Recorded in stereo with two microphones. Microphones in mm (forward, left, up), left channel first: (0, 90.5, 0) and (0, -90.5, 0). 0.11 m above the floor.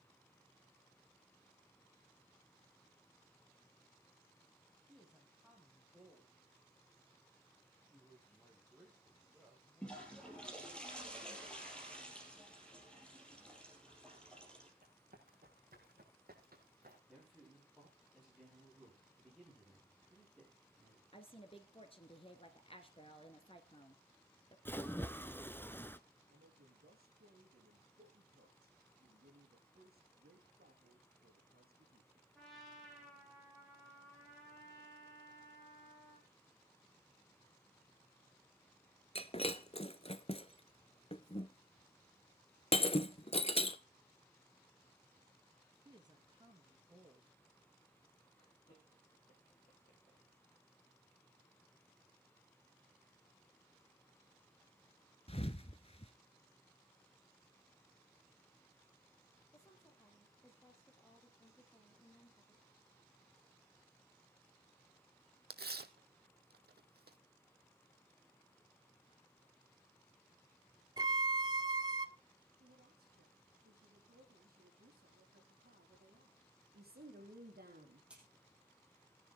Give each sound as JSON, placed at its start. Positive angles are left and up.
{"t": 4.9, "sound": "a woman speaking", "side_deg": -5, "distance_m": 4.0}
{"t": 7.9, "sound": "a man speaking", "side_deg": -5, "distance_m": 4.0}
{"t": 9.8, "sound": "a toilet flushing", "side_deg": 5, "distance_m": 3.0}
{"t": 14.8, "sound": "running footsteps", "side_deg": -55, "distance_m": 6.0}
{"t": 17.1, "sound": "a man speaking", "side_deg": -5, "distance_m": 8.5}
{"t": 21.1, "sound": "a woman speaking", "side_deg": 35, "distance_m": 1.5}
{"t": 24.6, "sound": "a splash", "side_deg": 15, "distance_m": 0.6}
{"t": 26.3, "sound": "a man speaking", "side_deg": -65, "distance_m": 5.0}
{"t": 32.4, "sound": "a trumpet", "side_deg": 0, "distance_m": 6.0}
{"t": 39.1, "sound": "breaking glass", "side_deg": 35, "distance_m": 0.5}
{"t": 45.9, "sound": "a woman speaking", "side_deg": -25, "distance_m": 1.8}
{"t": 48.4, "sound": "laughter", "side_deg": 35, "distance_m": 7.0}
{"t": 55.3, "sound": "a thud", "side_deg": 35, "distance_m": 0.7}
{"t": 59.5, "sound": "a woman speaking", "side_deg": 15, "distance_m": 3.5}
{"t": 65.5, "sound": "tearing paper", "side_deg": -70, "distance_m": 0.7}
{"t": 71.0, "sound": "a violin", "side_deg": -25, "distance_m": 0.6}
{"t": 72.6, "sound": "a woman speaking", "side_deg": -60, "distance_m": 5.5}
{"t": 76.7, "sound": "a woman speaking", "side_deg": -65, "distance_m": 4.0}
{"t": 78.1, "sound": "a crack", "side_deg": -5, "distance_m": 4.5}